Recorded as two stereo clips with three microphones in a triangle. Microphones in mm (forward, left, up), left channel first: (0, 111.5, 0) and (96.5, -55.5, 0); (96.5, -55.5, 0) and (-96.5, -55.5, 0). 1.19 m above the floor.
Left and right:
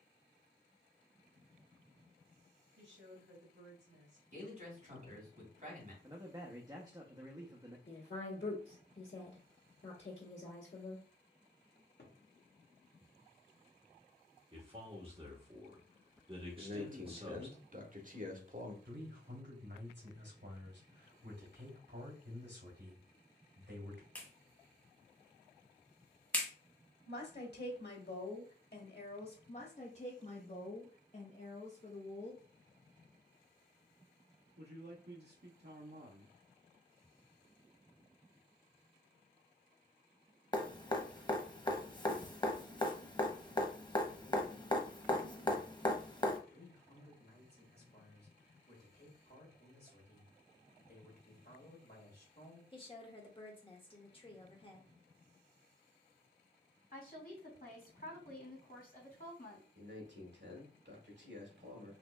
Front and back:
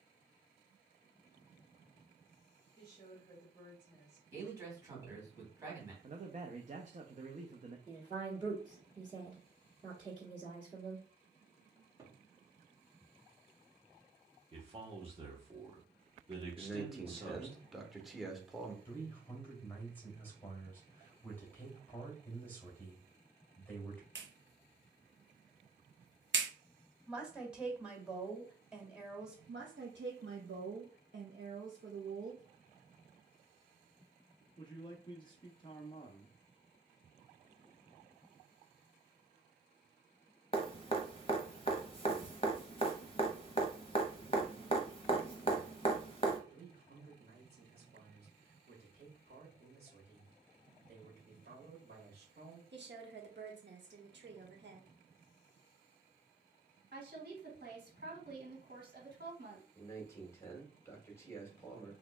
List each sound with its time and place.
2.8 s a woman speaking: 70° right, 1.4 m
4.3 s a man speaking: 105° right, 2.5 m
6.0 s a man speaking: 130° right, 0.5 m
7.9 s a woman speaking: 115° left, 1.3 m
11.8 s a cupboard door: 110° left, 0.9 m
14.5 s a man speaking: 120° right, 1.1 m
16.6 s a man speaking: 90° right, 0.9 m
18.9 s a man speaking: 80° right, 2 m
24.1 s a clap: 155° right, 0.7 m
27.1 s a woman speaking: 95° left, 1.4 m
29.5 s a woman speaking: 170° left, 0.7 m
34.6 s a man speaking: 65° right, 0.6 m
40.5 s dripping: 55° left, 0.7 m
46.5 s a man speaking: 150° left, 1.8 m
52.7 s a woman speaking: straight behind, 1.0 m
56.9 s a woman speaking: 155° left, 2.5 m
59.8 s a man speaking: 75° right, 1.7 m